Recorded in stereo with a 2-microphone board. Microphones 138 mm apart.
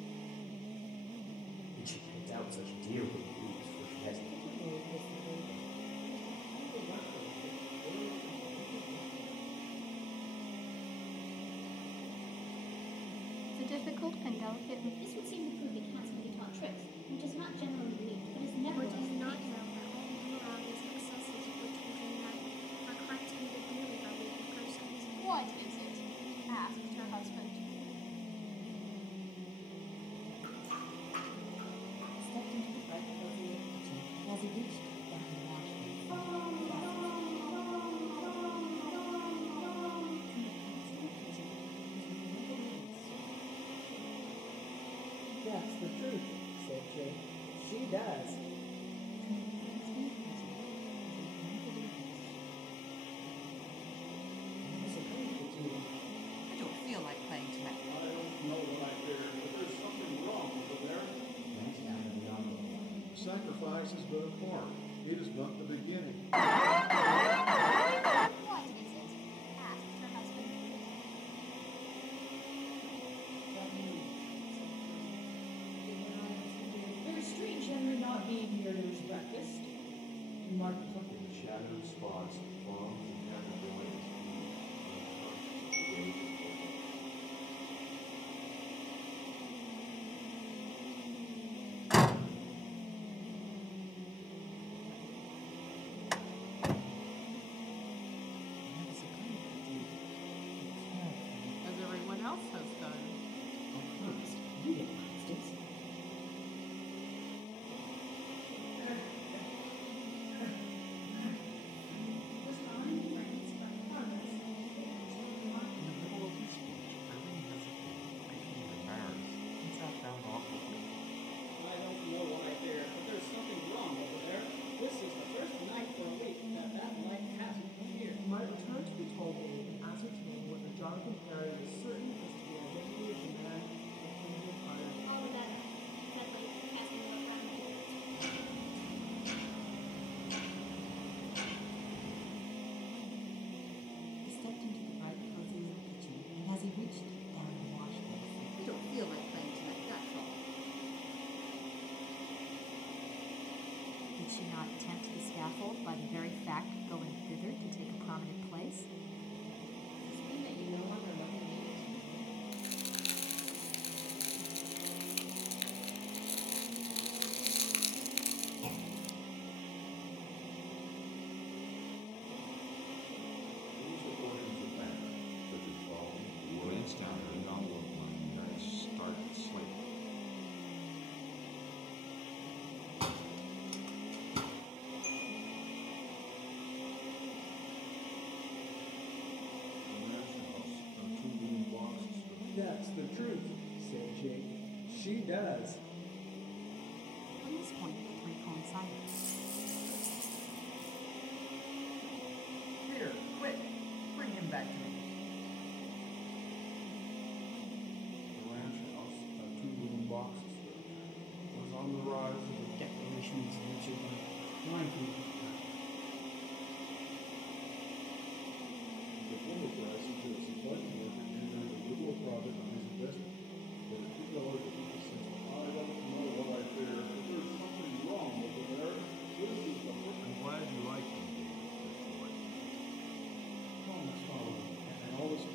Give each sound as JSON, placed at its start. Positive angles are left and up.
{"t": 1.8, "sound": "a man speaking", "side_deg": 80, "distance_m": 7.5}
{"t": 4.3, "sound": "a woman speaking", "side_deg": 10, "distance_m": 4.5}
{"t": 6.5, "sound": "a man speaking", "side_deg": 40, "distance_m": 6.5}
{"t": 13.5, "sound": "a woman speaking", "side_deg": 0, "distance_m": 1.2}
{"t": 15.0, "sound": "a woman speaking", "side_deg": 55, "distance_m": 6.5}
{"t": 18.8, "sound": "a woman speaking", "side_deg": 5, "distance_m": 2.0}
{"t": 25.2, "sound": "a woman speaking", "side_deg": 25, "distance_m": 1.7}
{"t": 30.4, "sound": "a running tap", "side_deg": 70, "distance_m": 9.0}
{"t": 32.2, "sound": "a woman speaking", "side_deg": 30, "distance_m": 5.0}
{"t": 36.1, "sound": "an alarm", "side_deg": 15, "distance_m": 3.5}
{"t": 40.3, "sound": "a woman speaking", "side_deg": 65, "distance_m": 3.5}
{"t": 45.4, "sound": "a woman speaking", "side_deg": 15, "distance_m": 5.0}
{"t": 49.2, "sound": "a woman speaking", "side_deg": -45, "distance_m": 2.5}
{"t": 54.6, "sound": "a man speaking", "side_deg": 30, "distance_m": 6.5}
{"t": 56.5, "sound": "a woman speaking", "side_deg": 0, "distance_m": 1.6}
{"t": 57.9, "sound": "a man speaking", "side_deg": 80, "distance_m": 9.5}
{"t": 61.4, "sound": "a man speaking", "side_deg": 75, "distance_m": 7.0}
{"t": 63.1, "sound": "a man speaking", "side_deg": 35, "distance_m": 3.5}
{"t": 66.3, "sound": "an alarm", "side_deg": 5, "distance_m": 0.7}
{"t": 68.4, "sound": "a woman speaking", "side_deg": 20, "distance_m": 1.4}
{"t": 73.5, "sound": "a man speaking", "side_deg": 55, "distance_m": 6.0}
{"t": 77.0, "sound": "a woman speaking", "side_deg": 50, "distance_m": 5.5}
{"t": 81.1, "sound": "a man speaking", "side_deg": 55, "distance_m": 7.0}
{"t": 85.7, "sound": "a chime", "side_deg": 75, "distance_m": 2.0}
{"t": 91.9, "sound": "a door slam", "side_deg": 0, "distance_m": 0.8}
{"t": 98.7, "sound": "a man speaking", "side_deg": -20, "distance_m": 1.1}
{"t": 101.6, "sound": "a woman speaking", "side_deg": 0, "distance_m": 1.4}
{"t": 103.7, "sound": "a woman speaking", "side_deg": 50, "distance_m": 6.0}
{"t": 108.8, "sound": "crying", "side_deg": 70, "distance_m": 9.5}
{"t": 111.0, "sound": "a phone buzzing", "side_deg": 60, "distance_m": 9.5}
{"t": 112.4, "sound": "a woman speaking", "side_deg": 65, "distance_m": 8.0}
{"t": 115.8, "sound": "a man speaking", "side_deg": 15, "distance_m": 1.6}
{"t": 121.6, "sound": "a man speaking", "side_deg": 65, "distance_m": 3.5}
{"t": 128.2, "sound": "a woman speaking", "side_deg": 40, "distance_m": 1.9}
{"t": 135.1, "sound": "a woman speaking", "side_deg": 55, "distance_m": 2.5}
{"t": 138.1, "sound": "ticking", "side_deg": 80, "distance_m": 7.5}
{"t": 144.3, "sound": "a woman speaking", "side_deg": 40, "distance_m": 1.7}
{"t": 148.6, "sound": "a woman speaking", "side_deg": 30, "distance_m": 3.0}
{"t": 154.2, "sound": "a woman speaking", "side_deg": 15, "distance_m": 1.3}
{"t": 160.0, "sound": "a woman speaking", "side_deg": 80, "distance_m": 8.0}
{"t": 162.5, "sound": "a crack", "side_deg": 45, "distance_m": 1.2}
{"t": 168.6, "sound": "a clunk", "side_deg": -45, "distance_m": 2.0}
{"t": 173.8, "sound": "a man speaking", "side_deg": 70, "distance_m": 8.0}
{"t": 176.5, "sound": "a man speaking", "side_deg": 50, "distance_m": 2.5}
{"t": 183.0, "sound": "a door slam", "side_deg": -45, "distance_m": 1.4}
{"t": 185.0, "sound": "a chime", "side_deg": 60, "distance_m": 5.0}
{"t": 189.9, "sound": "a man speaking", "side_deg": -45, "distance_m": 2.0}
{"t": 192.6, "sound": "a woman speaking", "side_deg": 65, "distance_m": 4.0}
{"t": 197.4, "sound": "a woman speaking", "side_deg": -20, "distance_m": 1.3}
{"t": 199.1, "sound": "a rattle", "side_deg": 80, "distance_m": 7.5}
{"t": 202.9, "sound": "a man speaking", "side_deg": 20, "distance_m": 1.7}
{"t": 208.4, "sound": "a man speaking", "side_deg": 15, "distance_m": 3.5}
{"t": 212.8, "sound": "a man speaking", "side_deg": 55, "distance_m": 4.5}
{"t": 219.2, "sound": "a man speaking", "side_deg": 75, "distance_m": 5.0}
{"t": 225.5, "sound": "a man speaking", "side_deg": 65, "distance_m": 8.0}
{"t": 230.2, "sound": "a man speaking", "side_deg": 15, "distance_m": 1.6}
{"t": 233.9, "sound": "a man speaking", "side_deg": 40, "distance_m": 5.5}